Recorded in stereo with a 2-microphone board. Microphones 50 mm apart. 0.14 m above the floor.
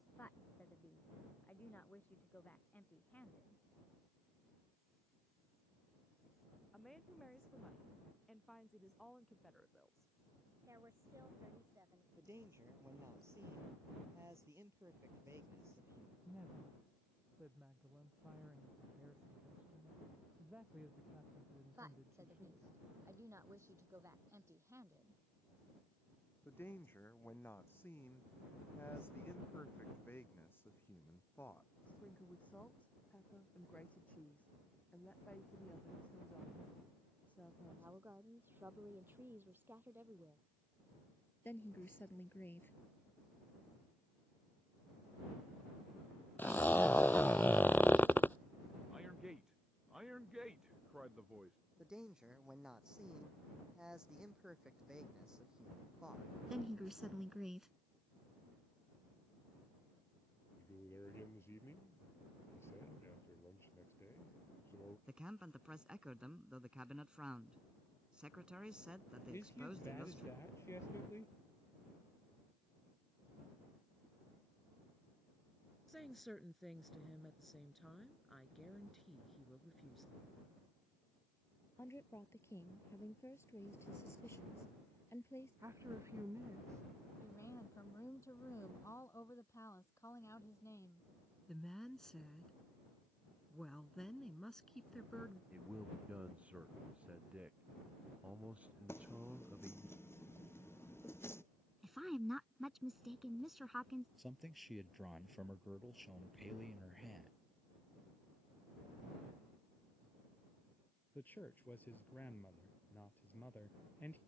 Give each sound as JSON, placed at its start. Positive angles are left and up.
{"t": 0.2, "sound": "a woman speaking", "side_deg": 40}
{"t": 6.7, "sound": "a woman speaking", "side_deg": 5}
{"t": 10.7, "sound": "a woman speaking", "side_deg": -80}
{"t": 12.1, "sound": "a man speaking", "side_deg": -65}
{"t": 16.2, "sound": "a woman speaking", "side_deg": -25}
{"t": 21.8, "sound": "a woman speaking", "side_deg": -70}
{"t": 26.4, "sound": "a man speaking", "side_deg": 45}
{"t": 31.9, "sound": "a woman speaking", "side_deg": 30}
{"t": 37.8, "sound": "a woman speaking", "side_deg": -45}
{"t": 41.5, "sound": "a woman speaking", "side_deg": 40}
{"t": 46.4, "sound": "a zipper", "side_deg": 40}
{"t": 48.9, "sound": "a man speaking", "side_deg": -10}
{"t": 51.8, "sound": "a man speaking", "side_deg": -15}
{"t": 56.5, "sound": "a woman speaking", "side_deg": -10}
{"t": 60.6, "sound": "a man speaking", "side_deg": 55}
{"t": 65.1, "sound": "a man speaking", "side_deg": -20}
{"t": 69.3, "sound": "a man speaking", "side_deg": 60}
{"t": 75.9, "sound": "a woman speaking", "side_deg": 5}
{"t": 81.8, "sound": "a woman speaking", "side_deg": 65}
{"t": 85.6, "sound": "a woman speaking", "side_deg": -70}
{"t": 87.2, "sound": "a woman speaking", "side_deg": 75}
{"t": 91.5, "sound": "a woman speaking", "side_deg": 10}
{"t": 95.5, "sound": "a man speaking", "side_deg": -25}
{"t": 98.9, "sound": "keys jangling", "side_deg": 55}
{"t": 101.8, "sound": "a woman speaking", "side_deg": -5}
{"t": 104.2, "sound": "a man speaking", "side_deg": -5}
{"t": 111.2, "sound": "a man speaking", "side_deg": 35}